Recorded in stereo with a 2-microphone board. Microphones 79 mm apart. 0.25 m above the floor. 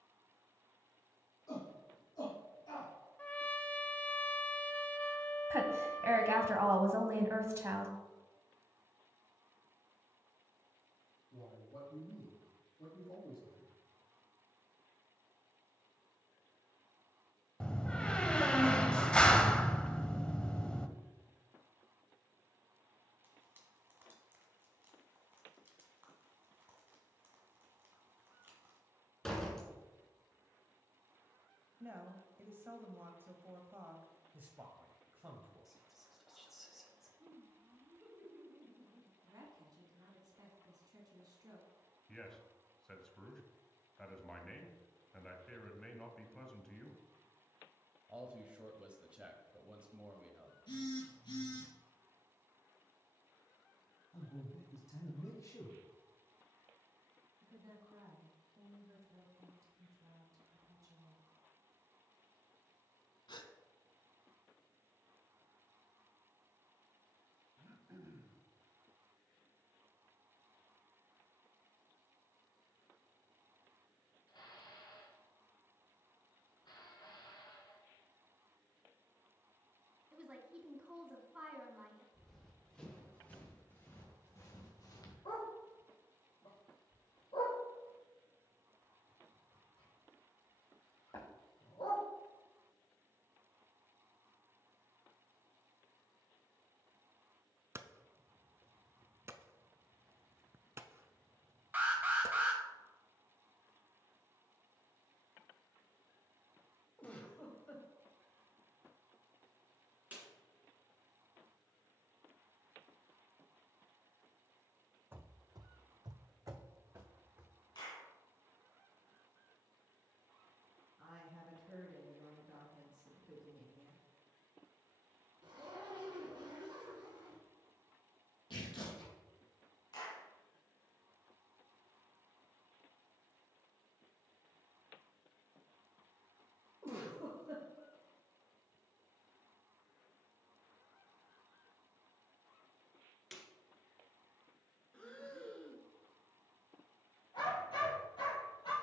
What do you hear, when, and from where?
1.5 s a shout: 50° left (ahead or behind), 3.5 m; by 2.9 s 60° left (ahead or behind), 4.5 m
3.2 s a trumpet: 20° left (ahead or behind), 0.5 m
5.5 s a woman speaking: 35° right (ahead or behind), 1.2 m
11.3 s a man speaking: 60° left (ahead or behind), 4 m
17.6 s a door slam: 15° left (ahead or behind), 0.7 m
23.2 s frying: 25° right (ahead or behind), 1.6 m
29.2 s a door slam: 5° left (ahead or behind), 2 m
31.8 s a woman speaking: 25° right (ahead or behind), 1.1 m
34.3 s a man speaking: 25° right (ahead or behind), 0.9 m
35.6 s whispering: 5° right (ahead or behind), 1.2 m
37.2 s laughter: 20° right (ahead or behind), 0.9 m
39.2 s a woman speaking: 50° right (ahead or behind), 2.5 m
42.1 s a man speaking: 10° left (ahead or behind), 1.1 m
48.1 s a man speaking: 15° right (ahead or behind), 1.0 m
50.7 s a phone buzzing: 75° left (ahead or behind), 3.5 m
54.1 s a man speaking: 40° left (ahead or behind), 1.3 m
57.4 s a woman speaking: 45° right (ahead or behind), 2 m
63.3 s a gasp: 70° left (ahead or behind), 0.8 m
67.6 s throat clearing: 40° right (ahead or behind), 1.1 m
74.3 s dishes clattering: 65° left (ahead or behind), 1.8 m
80.1 s a woman speaking: 15° right (ahead or behind), 1.7 m
82.1 s running footsteps: 5° left (ahead or behind), 3 m; by 85.2 s 50° left (ahead or behind), 2.5 m
85.2 s a dog barking: 85° left, 4 m
91.1 s tapping: 60° left (ahead or behind), 4 m
97.8 s hammering: 35° right (ahead or behind), 0.5 m
101.7 s an alarm: 20° right (ahead or behind), 1.6 m
107.0 s a giggle: 20° left (ahead or behind), 1.5 m
110.1 s a snare drum: 20° right (ahead or behind), 3 m
115.1 s running footsteps: 25° right (ahead or behind), 0.7 m; by 117.5 s 30° right (ahead or behind), 1.9 m
117.8 s a clap: 65° left (ahead or behind), 2.5 m
121.0 s a woman speaking: 10° right (ahead or behind), 3 m
125.4 s a zipper: 65° right (ahead or behind), 2.5 m
128.5 s tearing paper: 85° left, 3.5 m
129.9 s a clap: 60° left (ahead or behind), 2 m
136.8 s a giggle: 35° right (ahead or behind), 3.5 m
143.3 s a snare drum: centre (ahead or behind), 1.7 m
144.9 s breathing: 15° left (ahead or behind), 0.8 m
147.3 s a dog barking: 80° left, 3 m